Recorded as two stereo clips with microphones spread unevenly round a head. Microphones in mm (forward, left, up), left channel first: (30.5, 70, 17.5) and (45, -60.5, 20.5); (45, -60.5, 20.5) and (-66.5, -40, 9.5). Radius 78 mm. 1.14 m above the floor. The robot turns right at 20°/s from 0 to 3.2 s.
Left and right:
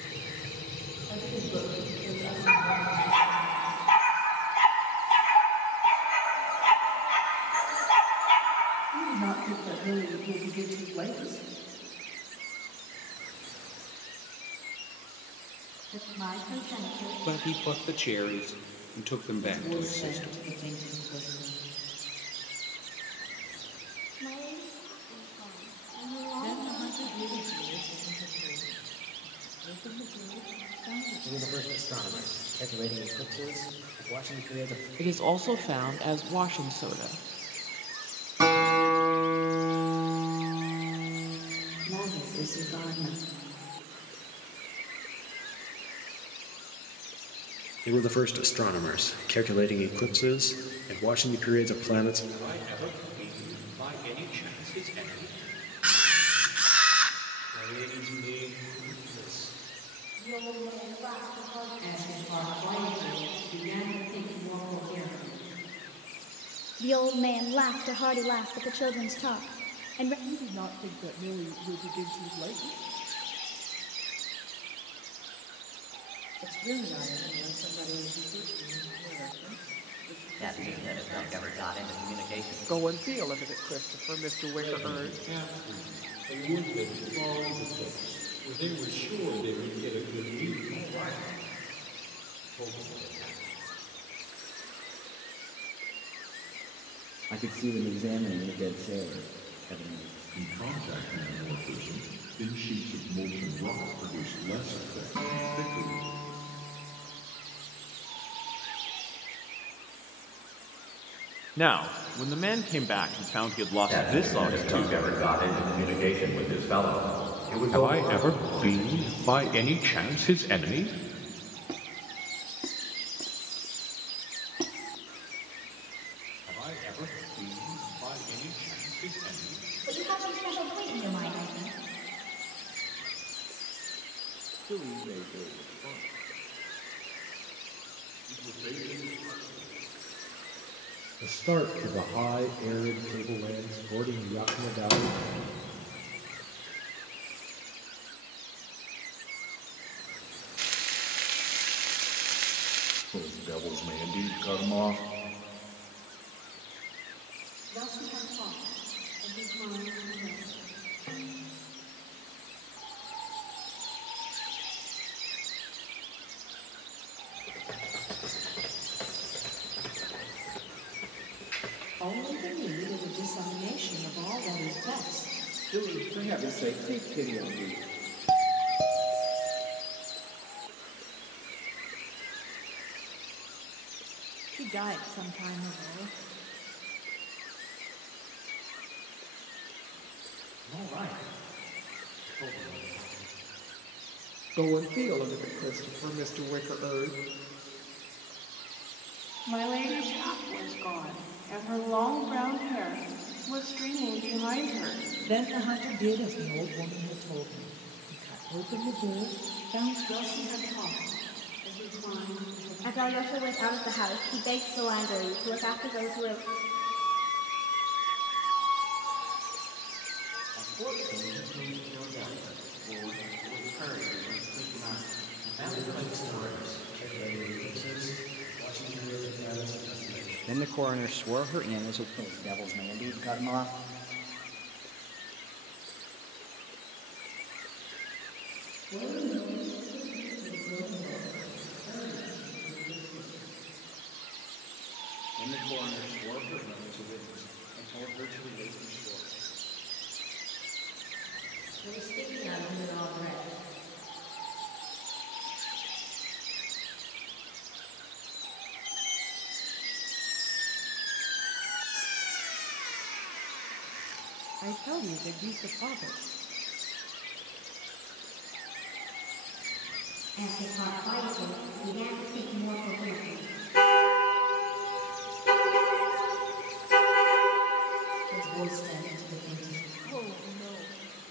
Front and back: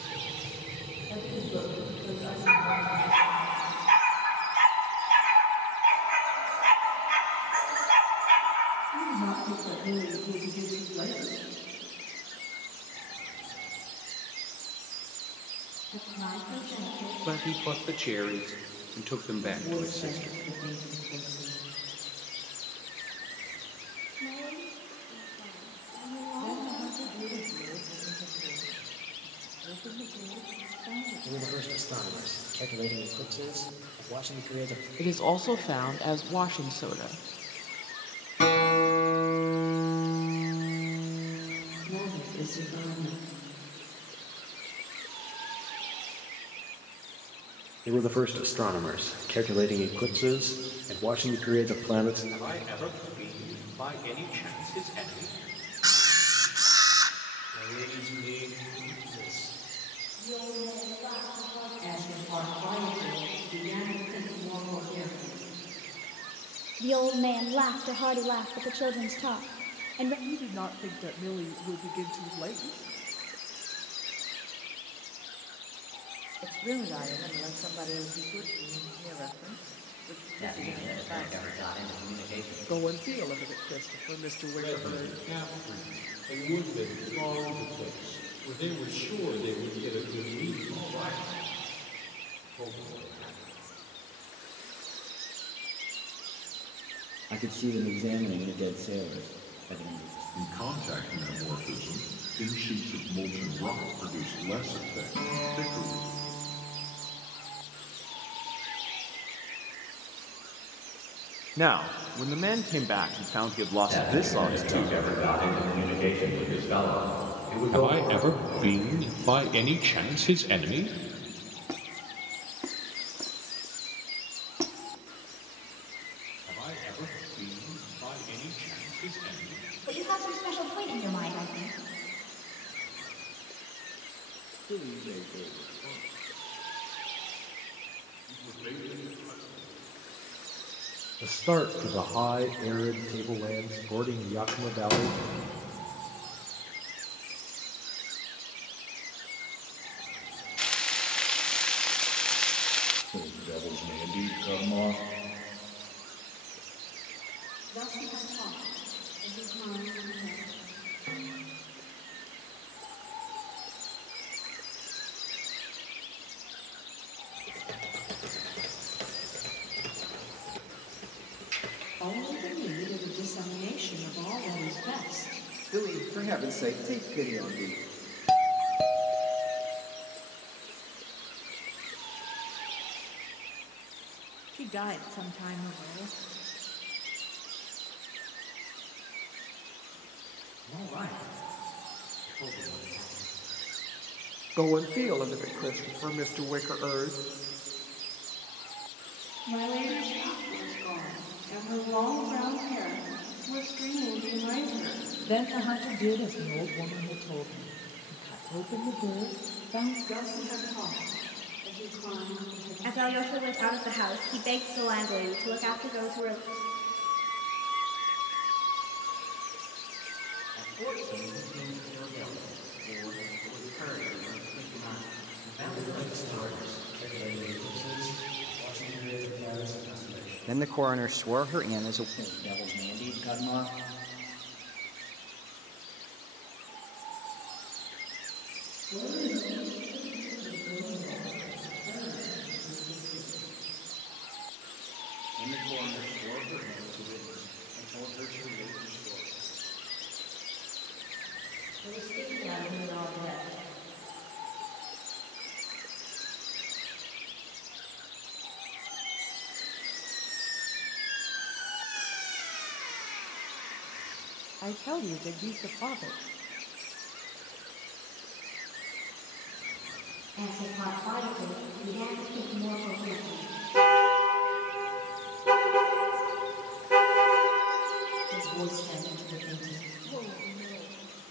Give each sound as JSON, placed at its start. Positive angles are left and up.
{"t": 1.1, "sound": "a woman speaking", "azimuth_deg": 40, "distance_m": 6.5}
{"t": 2.5, "sound": "a dog barking", "azimuth_deg": 135, "distance_m": 3.0}
{"t": 8.9, "sound": "a woman speaking", "azimuth_deg": 0, "distance_m": 5.5}
{"t": 15.9, "sound": "a woman speaking", "azimuth_deg": -5, "distance_m": 8.5}
{"t": 17.2, "sound": "a man speaking", "azimuth_deg": 90, "distance_m": 0.9}
{"t": 19.4, "sound": "a woman speaking", "azimuth_deg": 55, "distance_m": 2.5}
{"t": 24.2, "sound": "a woman speaking", "azimuth_deg": 40, "distance_m": 1.6}
{"t": 26.4, "sound": "a woman speaking", "azimuth_deg": 100, "distance_m": 1.6}
{"t": 31.2, "sound": "a man speaking", "azimuth_deg": -160, "distance_m": 1.5}
{"t": 35.0, "sound": "a woman speaking", "azimuth_deg": -55, "distance_m": 0.7}
{"t": 38.4, "sound": "a guitar", "azimuth_deg": -20, "distance_m": 5.0}
{"t": 41.9, "sound": "a woman speaking", "azimuth_deg": 25, "distance_m": 3.0}
{"t": 47.9, "sound": "a man speaking", "azimuth_deg": 90, "distance_m": 0.8}
{"t": 52.3, "sound": "a man speaking", "azimuth_deg": -80, "distance_m": 3.5}
{"t": 55.8, "sound": "a camera shutter", "azimuth_deg": -160, "distance_m": 0.6}
{"t": 57.5, "sound": "a man speaking", "azimuth_deg": -40, "distance_m": 3.0}
{"t": 60.2, "sound": "a woman speaking", "azimuth_deg": -15, "distance_m": 4.0}
{"t": 61.8, "sound": "a woman speaking", "azimuth_deg": 115, "distance_m": 8.0}
{"t": 66.8, "sound": "a woman speaking", "azimuth_deg": 130, "distance_m": 0.6}
{"t": 70.2, "sound": "a woman speaking", "azimuth_deg": -100, "distance_m": 0.9}
{"t": 76.4, "sound": "a woman speaking", "azimuth_deg": -115, "distance_m": 1.5}
{"t": 80.4, "sound": "a man speaking", "azimuth_deg": 10, "distance_m": 2.5}
{"t": 82.7, "sound": "a woman speaking", "azimuth_deg": -5, "distance_m": 0.6}
{"t": 84.6, "sound": "a man speaking", "azimuth_deg": -40, "distance_m": 3.5}
{"t": 90.6, "sound": "a man speaking", "azimuth_deg": 125, "distance_m": 3.5}
{"t": 97.3, "sound": "a man speaking", "azimuth_deg": -155, "distance_m": 1.1}
{"t": 100.3, "sound": "a man speaking", "azimuth_deg": -110, "distance_m": 2.5}
{"t": 105.2, "sound": "a guitar", "azimuth_deg": -15, "distance_m": 7.5}
{"t": 111.6, "sound": "a man speaking", "azimuth_deg": 170, "distance_m": 0.6}
{"t": 113.9, "sound": "a man speaking", "azimuth_deg": 25, "distance_m": 6.0}
{"t": 117.7, "sound": "a man speaking", "azimuth_deg": 170, "distance_m": 0.9}
{"t": 121.7, "sound": "a squeak", "azimuth_deg": -130, "distance_m": 0.8}
{"t": 126.5, "sound": "a man speaking", "azimuth_deg": -30, "distance_m": 3.0}
{"t": 129.9, "sound": "a woman speaking", "azimuth_deg": -40, "distance_m": 4.5}
{"t": 134.7, "sound": "a man speaking", "azimuth_deg": -20, "distance_m": 1.2}
{"t": 138.3, "sound": "a man speaking", "azimuth_deg": -25, "distance_m": 7.0}
{"t": 141.2, "sound": "a man speaking", "azimuth_deg": -125, "distance_m": 0.9}
{"t": 144.5, "sound": "a door slam", "azimuth_deg": 50, "distance_m": 1.9}
{"t": 150.6, "sound": "frying", "azimuth_deg": -95, "distance_m": 0.6}
{"t": 153.1, "sound": "a man speaking", "azimuth_deg": 30, "distance_m": 1.7}
{"t": 157.7, "sound": "a woman speaking", "azimuth_deg": -35, "distance_m": 4.0}
{"t": 161.1, "sound": "a snare drum", "azimuth_deg": 155, "distance_m": 1.3}
{"t": 167.4, "sound": "typing on a keyboard", "azimuth_deg": 175, "distance_m": 1.4}
{"t": 172.0, "sound": "a woman speaking", "azimuth_deg": -35, "distance_m": 3.0}
{"t": 175.7, "sound": "a man speaking", "azimuth_deg": -130, "distance_m": 2.0}
{"t": 178.3, "sound": "a doorbell", "azimuth_deg": -115, "distance_m": 0.8}
{"t": 184.6, "sound": "a woman speaking", "azimuth_deg": -40, "distance_m": 0.9}
{"t": 190.7, "sound": "a man speaking", "azimuth_deg": -35, "distance_m": 3.0}
{"t": 194.6, "sound": "a woman speaking", "azimuth_deg": -120, "distance_m": 0.9}
{"t": 199.5, "sound": "a woman speaking", "azimuth_deg": 15, "distance_m": 3.0}
{"t": 205.3, "sound": "a woman speaking", "azimuth_deg": -50, "distance_m": 1.7}
{"t": 210.1, "sound": "a woman speaking", "azimuth_deg": 70, "distance_m": 3.5}
{"t": 212.8, "sound": "a woman speaking", "azimuth_deg": 155, "distance_m": 1.3}
{"t": 216.5, "sound": "a flute", "azimuth_deg": 15, "distance_m": 2.5}
{"t": 220.6, "sound": "a man speaking", "azimuth_deg": -25, "distance_m": 7.0}
{"t": 225.6, "sound": "a man speaking", "azimuth_deg": 120, "distance_m": 6.0}
{"t": 230.5, "sound": "a man speaking", "azimuth_deg": -135, "distance_m": 0.5}
{"t": 232.2, "sound": "a man speaking", "azimuth_deg": -15, "distance_m": 1.5}
{"t": 238.9, "sound": "a woman speaking", "azimuth_deg": 50, "distance_m": 10.0}
{"t": 245.4, "sound": "a man speaking", "azimuth_deg": 140, "distance_m": 2.5}
{"t": 251.8, "sound": "a woman speaking", "azimuth_deg": 105, "distance_m": 7.5}
{"t": 258.2, "sound": "a squeak", "azimuth_deg": 85, "distance_m": 2.0}
{"t": 264.6, "sound": "a woman speaking", "azimuth_deg": -70, "distance_m": 0.6}
{"t": 270.4, "sound": "a woman speaking", "azimuth_deg": 105, "distance_m": 9.0}
{"t": 273.7, "sound": "a car horn", "azimuth_deg": 90, "distance_m": 9.5}
{"t": 278.3, "sound": "a woman speaking", "azimuth_deg": -30, "distance_m": 6.0}
{"t": 280.1, "sound": "a woman speaking", "azimuth_deg": 35, "distance_m": 1.7}